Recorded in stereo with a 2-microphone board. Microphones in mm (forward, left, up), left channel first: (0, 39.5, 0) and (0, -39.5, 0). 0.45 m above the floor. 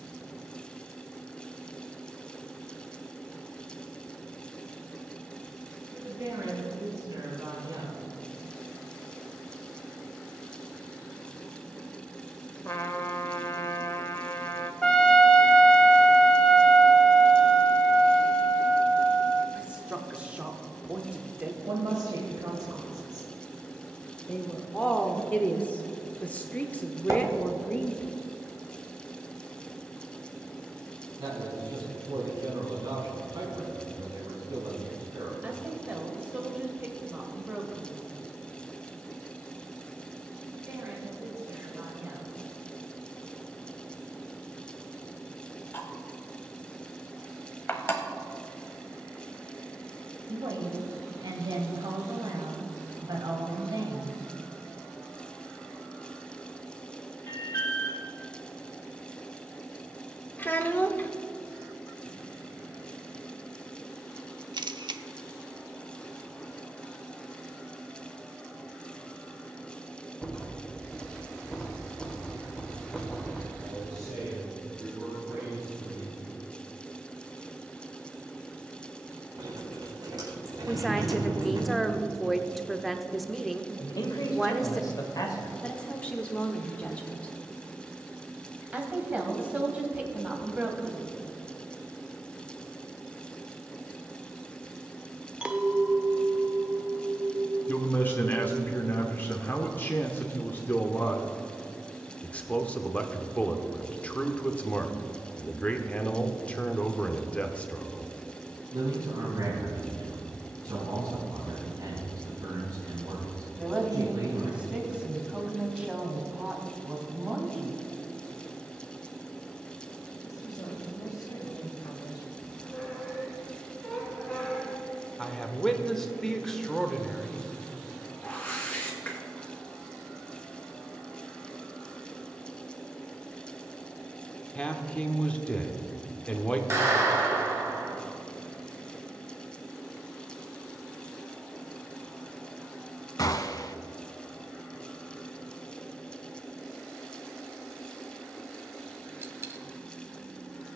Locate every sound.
5.9 s a woman speaking: 50° right (ahead or behind), 4 m; by 8.2 s 55° right (ahead or behind), 5.5 m
12.7 s a trumpet: 35° left (ahead or behind), 0.7 m
14.8 s a trumpet: 15° left (ahead or behind), 1.4 m
19.6 s a man speaking: 15° right (ahead or behind), 0.7 m
21.7 s a woman speaking: 60° right (ahead or behind), 1.7 m
24.3 s a woman speaking: 20° left (ahead or behind), 0.8 m
27.1 s a splash: 45° right (ahead or behind), 1.6 m
31.2 s a man speaking: 75° right (ahead or behind), 3.5 m
35.4 s a woman speaking: 20° right (ahead or behind), 1.7 m
40.4 s a woman speaking: 25° right (ahead or behind), 4 m
45.7 s cutlery clinking: 30° left (ahead or behind), 1.2 m
50.3 s a woman speaking: 65° right (ahead or behind), 2 m
57.3 s an alarm: 45° left (ahead or behind), 2 m
60.4 s a child speaking: 25° left (ahead or behind), 0.7 m
64.5 s a camera shutter: 80° right, 0.5 m
70.2 s a rattle: 10° left (ahead or behind), 1.9 m
73.6 s a man speaking: 5° right (ahead or behind), 3 m
79.3 s dripping: 65° right (ahead or behind), 4 m
80.7 s a woman speaking: centre (ahead or behind), 0.7 m
83.8 s a man speaking: 55° left (ahead or behind), 1.4 m
85.6 s a woman speaking: 15° left (ahead or behind), 1.0 m
88.7 s a woman speaking: 20° right (ahead or behind), 2 m
95.4 s a clink: 15° right (ahead or behind), 0.7 m
97.7 s a man speaking: 25° left (ahead or behind), 0.8 m
102.2 s a man speaking: 20° left (ahead or behind), 0.9 m
108.7 s a man speaking: 60° right (ahead or behind), 3.5 m
113.6 s a woman speaking: 15° right (ahead or behind), 2.5 m
120.2 s a woman speaking: 60° left (ahead or behind), 2.5 m
122.4 s a squeak: 10° left (ahead or behind), 2.5 m
125.2 s a man speaking: 10° left (ahead or behind), 1.0 m
128.2 s a whoosh: 15° left (ahead or behind), 2.5 m
134.6 s a man speaking: 15° left (ahead or behind), 0.9 m
136.7 s a clap: 40° right (ahead or behind), 3 m
143.2 s a gunshot: 55° left (ahead or behind), 0.5 m
149.2 s a dropped coin: 35° right (ahead or behind), 0.6 m